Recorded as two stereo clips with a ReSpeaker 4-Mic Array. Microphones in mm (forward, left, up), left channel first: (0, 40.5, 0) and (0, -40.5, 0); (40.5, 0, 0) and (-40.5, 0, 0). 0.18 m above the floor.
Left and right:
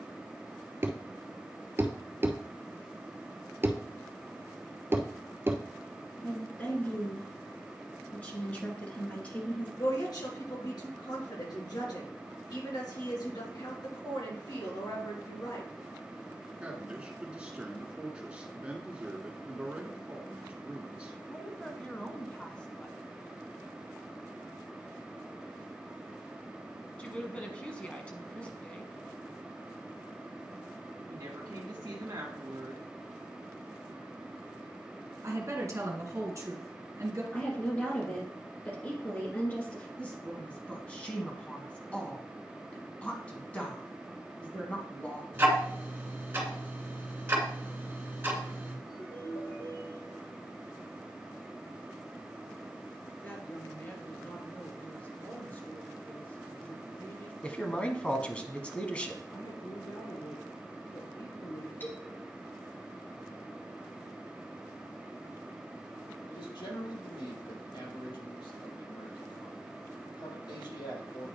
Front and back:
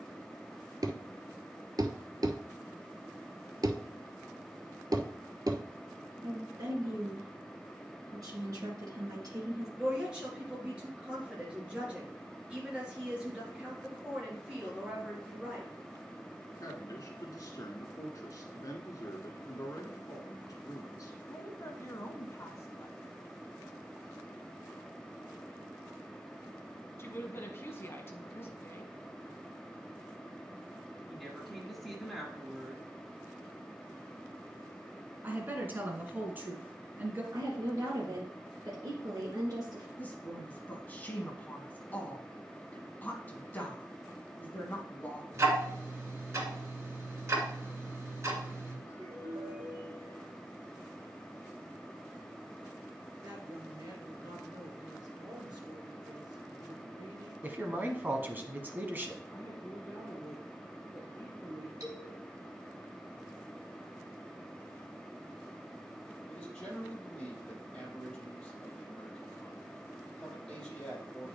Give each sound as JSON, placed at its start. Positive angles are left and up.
{"t": 0.8, "sound": "a thud", "azimuth_deg": -150, "distance_m": 0.8}
{"t": 6.2, "sound": "a woman speaking", "azimuth_deg": 160, "distance_m": 2.5}
{"t": 9.8, "sound": "a woman speaking", "azimuth_deg": 105, "distance_m": 3.0}
{"t": 16.6, "sound": "a man speaking", "azimuth_deg": -20, "distance_m": 1.7}
{"t": 21.2, "sound": "a woman speaking", "azimuth_deg": 20, "distance_m": 1.4}
{"t": 27.0, "sound": "a woman speaking", "azimuth_deg": 25, "distance_m": 1.3}
{"t": 31.1, "sound": "a woman speaking", "azimuth_deg": -95, "distance_m": 1.3}
{"t": 35.2, "sound": "a woman speaking", "azimuth_deg": -125, "distance_m": 2.0}
{"t": 37.3, "sound": "a woman speaking", "azimuth_deg": 150, "distance_m": 2.5}
{"t": 40.0, "sound": "a woman speaking", "azimuth_deg": 35, "distance_m": 1.7}
{"t": 45.3, "sound": "ticking", "azimuth_deg": -145, "distance_m": 2.5}
{"t": 48.9, "sound": "a ringtone", "azimuth_deg": 120, "distance_m": 2.5}
{"t": 53.2, "sound": "a woman speaking", "azimuth_deg": 155, "distance_m": 3.0}
{"t": 57.4, "sound": "a man speaking", "azimuth_deg": 150, "distance_m": 1.1}
{"t": 59.3, "sound": "a woman speaking", "azimuth_deg": 70, "distance_m": 2.5}
{"t": 61.8, "sound": "a man speaking", "azimuth_deg": 150, "distance_m": 3.0}
{"t": 66.3, "sound": "a man speaking", "azimuth_deg": 80, "distance_m": 4.0}